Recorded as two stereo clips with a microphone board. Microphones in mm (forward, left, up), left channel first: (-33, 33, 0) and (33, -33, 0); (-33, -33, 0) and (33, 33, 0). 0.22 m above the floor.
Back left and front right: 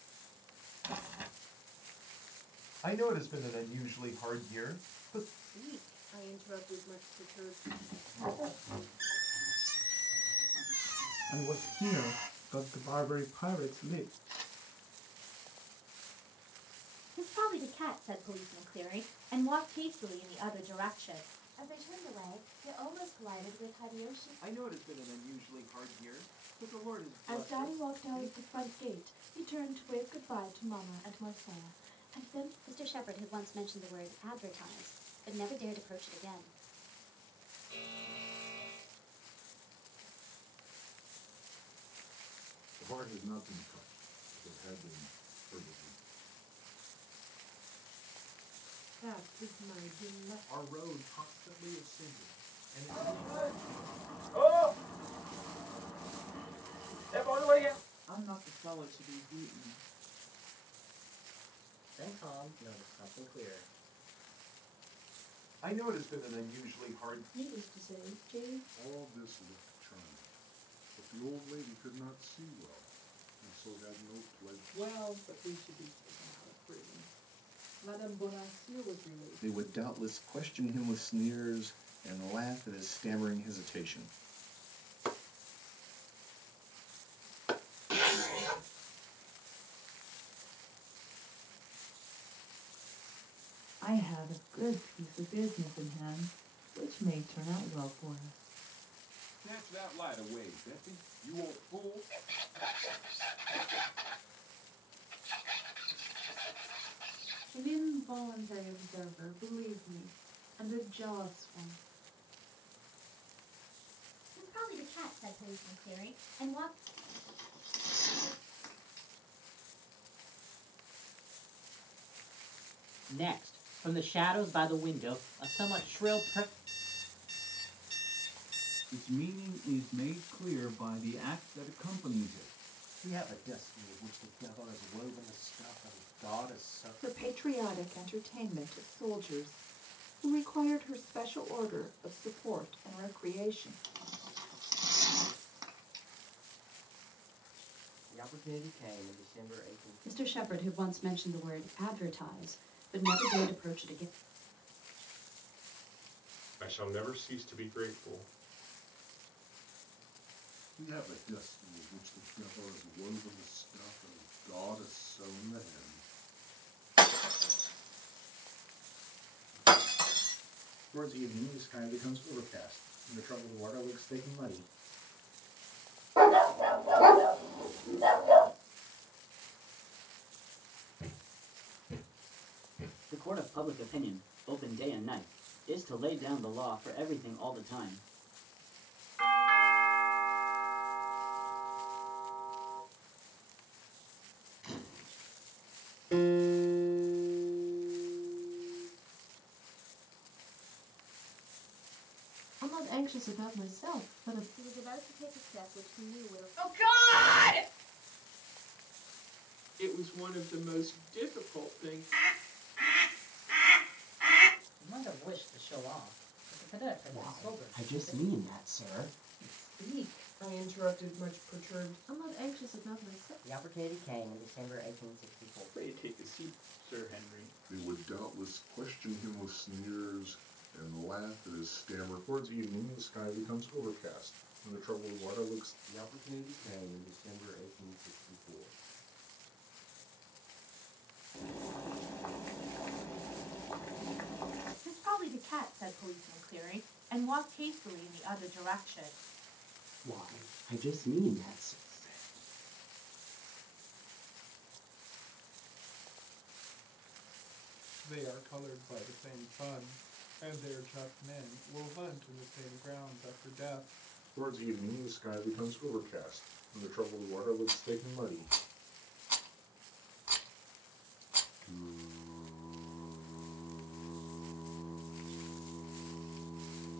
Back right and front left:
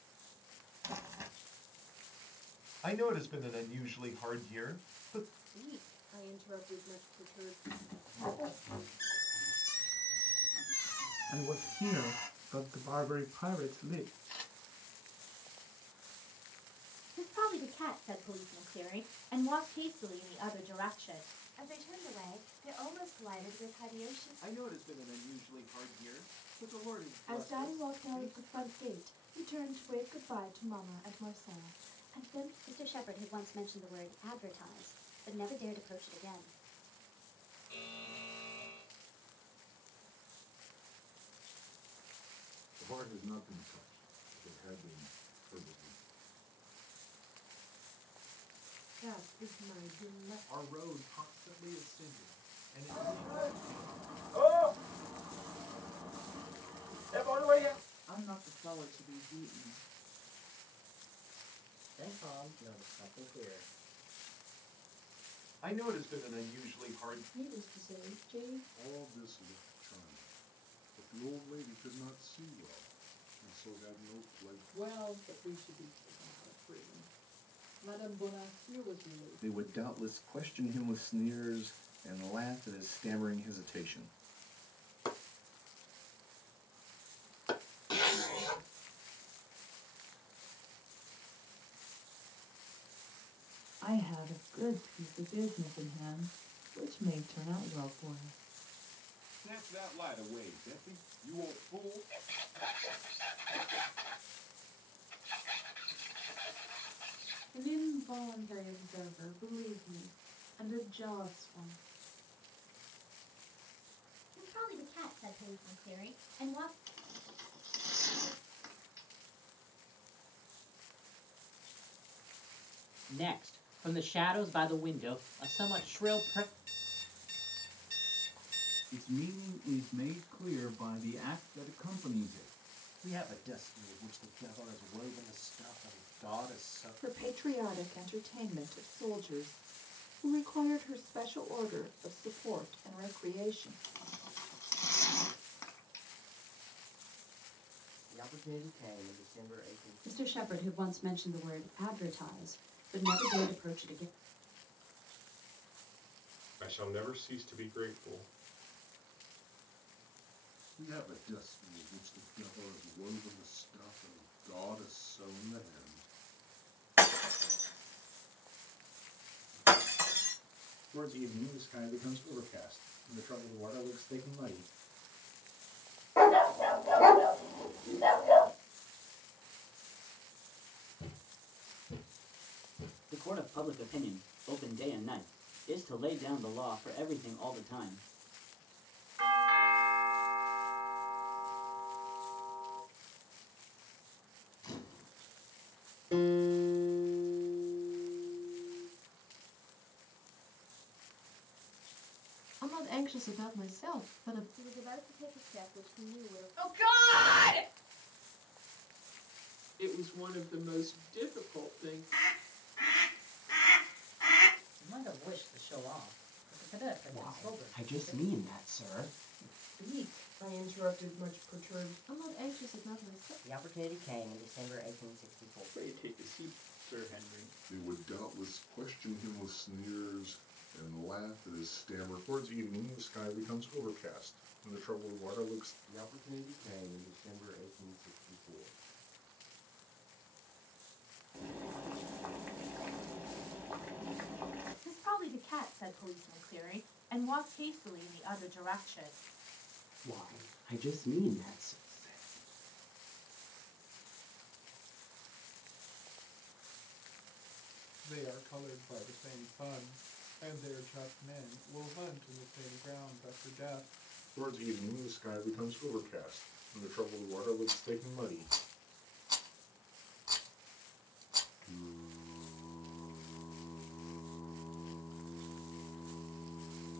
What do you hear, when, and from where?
0.8 s crumpling: 10° left, 0.5 m
2.8 s a man speaking: 140° left, 1.1 m
5.3 s a woman speaking: 60° left, 2.5 m
7.7 s a squeak: 90° right, 0.9 m
11.3 s a man speaking: 95° left, 1.9 m
14.3 s a camera shutter: 80° right, 1.5 m
17.2 s a woman speaking: 80° right, 1.4 m
21.6 s a woman speaking: 45° right, 1.4 m
24.4 s a man speaking: 115° right, 2 m
27.3 s a woman speaking: 75° left, 2.0 m
32.7 s a woman speaking: 115° right, 1.0 m
37.7 s a buzzer: 75° right, 2.5 m
42.8 s a man speaking: 60° left, 2 m
49.0 s a woman speaking: 45° left, 2.0 m
50.5 s a man speaking: 90° left, 2.5 m
52.9 s a shout: 55° left, 1.8 m
58.1 s a woman speaking: 75° right, 2.5 m
62.0 s a man speaking: 60° left, 2.5 m
65.6 s a man speaking: 25° right, 1.5 m
67.3 s a woman speaking: 60° left, 3 m
68.8 s a man speaking: 110° right, 1.9 m
74.7 s a woman speaking: 65° left, 2.5 m
79.4 s a man speaking: 30° left, 1.0 m
85.0 s chopping: 125° right, 1.3 m
87.9 s a zipper: 100° right, 1.9 m
93.8 s a woman speaking: 65° left, 2 m
99.4 s a man speaking: 95° left, 3 m
102.1 s a squeak: straight behind, 1.0 m
107.5 s a woman speaking: 100° right, 2 m
114.4 s a woman speaking: 90° left, 3 m
116.9 s tearing paper: 90° left, 1.1 m
123.1 s a man speaking: 25° right, 0.9 m
125.4 s an alarm clock: 95° left, 1.9 m
128.9 s a man speaking: 15° left, 1.8 m
133.0 s a man speaking: 145° left, 1.5 m
137.0 s a woman speaking: 60° left, 1.9 m
143.8 s tearing paper: 80° right, 0.6 m
148.1 s a man speaking: 30° left, 1.4 m
150.1 s a woman speaking: 65° left, 1.9 m
153.1 s a cupboard door: 60° left, 2 m
156.6 s a man speaking: 65° left, 3 m
160.8 s a man speaking: 90° left, 2.5 m
167.0 s breaking glass: 20° right, 1.1 m
170.9 s a man speaking: 65° left, 3 m
176.2 s a dog barking: 75° right, 1.9 m
181.0 s a thud: 120° right, 1.1 m
183.1 s a man speaking: 90° right, 1.9 m
189.2 s a doorbell: 55° left, 3 m
194.6 s a camera shutter: 130° right, 1.0 m
196.1 s a guitar: 75° left, 3 m
202.6 s a woman speaking: 35° right, 1.6 m
204.6 s a woman speaking: 45° left, 2 m
206.6 s a shout: 80° left, 3 m
209.8 s a woman speaking: 55° left, 1.8 m
212.1 s a scream: 115° right, 1.8 m
214.8 s a man speaking: 90° left, 3 m
217.1 s a woman speaking: 60° right, 1.7 m
219.6 s a woman speaking: 75° left, 3 m
222.1 s a woman speaking: 120° right, 2 m
223.4 s a man speaking: 135° left, 1.1 m
225.8 s a man speaking: 85° left, 2.5 m
227.7 s a man speaking: 110° right, 2 m
232.3 s a man speaking: 45° right, 1.4 m
235.9 s a man speaking: 80° left, 3 m
241.3 s boiling: 95° left, 0.7 m
244.8 s a woman speaking: 95° right, 1.3 m
250.0 s a woman speaking: 90° right, 1.5 m
251.8 s whispering: 100° left, 1.8 m
258.0 s a woman speaking: 135° right, 1.1 m
264.4 s a man speaking: 45° right, 1.5 m
267.7 s a rattle: 20° left, 1.0 m
271.6 s singing: straight behind, 0.8 m